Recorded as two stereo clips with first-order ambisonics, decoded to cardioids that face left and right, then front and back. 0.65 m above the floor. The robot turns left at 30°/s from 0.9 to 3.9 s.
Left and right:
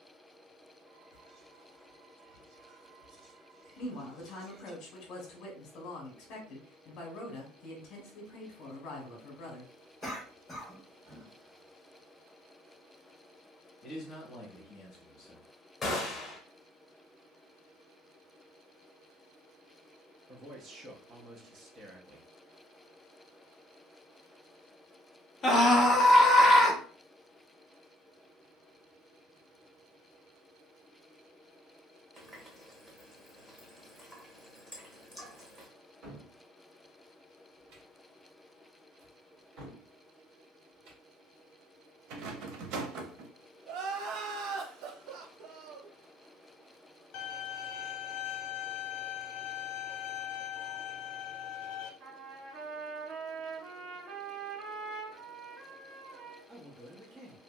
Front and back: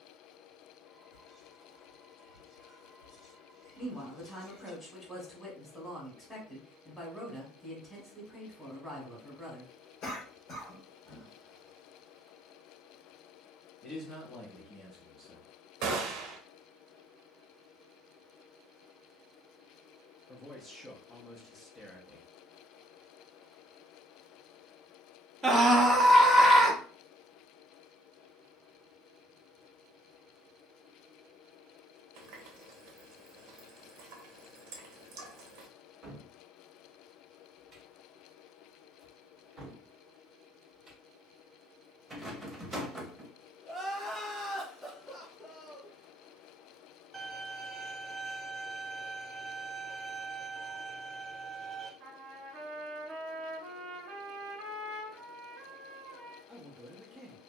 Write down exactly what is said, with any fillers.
Meanwhile, the time approached which was to witness the long-expected, and by Rhoda, the intensely prayed-for arrival of her brother. It is not likely he answered himself. Her voice shook almost hysterically. Ah!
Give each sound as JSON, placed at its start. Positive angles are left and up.
{"t": 1.1, "sound": "whispering", "azimuth_deg": -65, "distance_m": 1.4}
{"t": 3.8, "sound": "a woman speaking", "azimuth_deg": 90, "distance_m": 1.0}
{"t": 10.0, "sound": "a cough", "azimuth_deg": 10, "distance_m": 0.9}
{"t": 13.8, "sound": "a man speaking", "azimuth_deg": 80, "distance_m": 1.2}
{"t": 15.8, "sound": "a gunshot", "azimuth_deg": 160, "distance_m": 0.6}
{"t": 20.3, "sound": "a man speaking", "azimuth_deg": -75, "distance_m": 0.6}
{"t": 25.4, "sound": "a scream", "azimuth_deg": 130, "distance_m": 0.6}
{"t": 32.2, "sound": "a running tap", "azimuth_deg": -170, "distance_m": 0.7}
{"t": 36.0, "sound": "a cupboard door", "azimuth_deg": -115, "distance_m": 1.7}
{"t": 42.1, "sound": "a rattle", "azimuth_deg": -95, "distance_m": 0.6}
{"t": 43.7, "sound": "crying", "azimuth_deg": -85, "distance_m": 0.6}
{"t": 47.1, "sound": "a violin", "azimuth_deg": 105, "distance_m": 0.9}
{"t": 52.0, "sound": "a trumpet", "azimuth_deg": -140, "distance_m": 1.0}
{"t": 56.5, "sound": "a man speaking", "azimuth_deg": -115, "distance_m": 0.5}